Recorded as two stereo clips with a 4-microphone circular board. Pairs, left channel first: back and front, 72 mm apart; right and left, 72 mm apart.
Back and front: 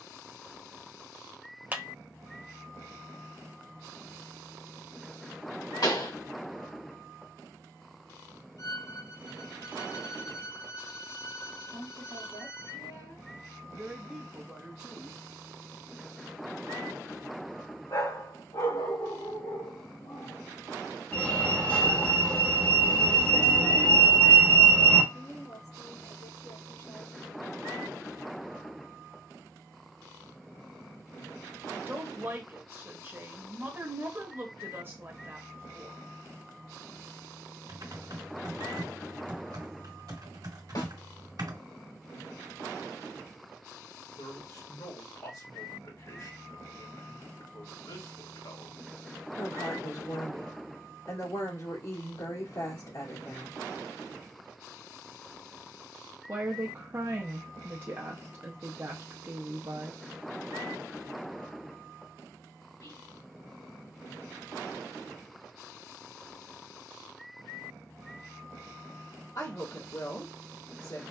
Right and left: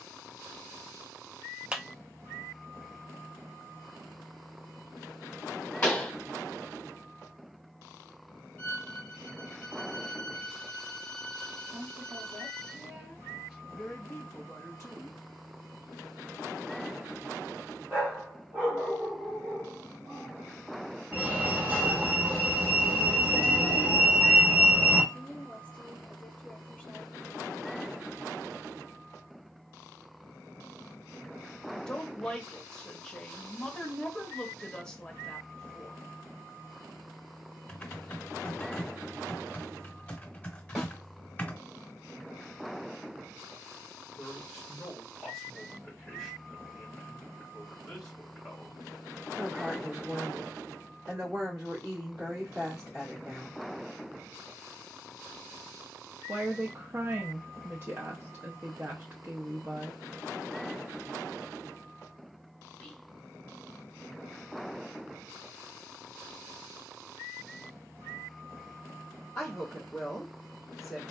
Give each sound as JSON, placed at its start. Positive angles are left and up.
{"t": 1.7, "sound": "a clap", "azimuth_deg": 35, "distance_m": 0.6}
{"t": 5.8, "sound": "a pop", "azimuth_deg": -165, "distance_m": 2.0}
{"t": 8.6, "sound": "a violin", "azimuth_deg": -165, "distance_m": 2.5}
{"t": 11.7, "sound": "a woman speaking", "azimuth_deg": 160, "distance_m": 2.5}
{"t": 13.7, "sound": "a man speaking", "azimuth_deg": -70, "distance_m": 1.2}
{"t": 17.9, "sound": "a dog barking", "azimuth_deg": 160, "distance_m": 2.5}
{"t": 21.1, "sound": "a fire alarm", "azimuth_deg": 140, "distance_m": 2.0}
{"t": 25.1, "sound": "a woman speaking", "azimuth_deg": -160, "distance_m": 2.5}
{"t": 31.7, "sound": "a woman speaking", "azimuth_deg": -20, "distance_m": 1.2}
{"t": 37.7, "sound": "typing on a keyboard", "azimuth_deg": -20, "distance_m": 1.1}
{"t": 40.8, "sound": "a snare drum", "azimuth_deg": 180, "distance_m": 3.0}
{"t": 44.2, "sound": "a man speaking", "azimuth_deg": 180, "distance_m": 2.5}
{"t": 49.4, "sound": "a woman speaking", "azimuth_deg": 170, "distance_m": 2.0}
{"t": 56.3, "sound": "a woman speaking", "azimuth_deg": 50, "distance_m": 0.7}
{"t": 62.8, "sound": "whispering", "azimuth_deg": -165, "distance_m": 2.0}
{"t": 69.3, "sound": "a woman speaking", "azimuth_deg": 180, "distance_m": 2.5}